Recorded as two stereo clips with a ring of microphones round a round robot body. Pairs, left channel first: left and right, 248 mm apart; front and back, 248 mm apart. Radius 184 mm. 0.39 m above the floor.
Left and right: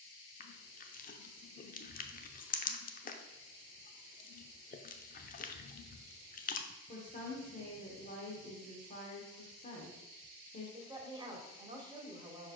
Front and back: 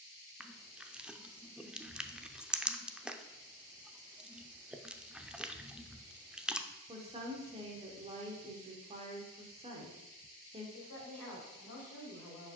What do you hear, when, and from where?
0.4 s crushing: 95° left, 0.6 m
6.9 s a woman speaking: 130° left, 1.2 m
10.7 s a woman speaking: 20° right, 1.9 m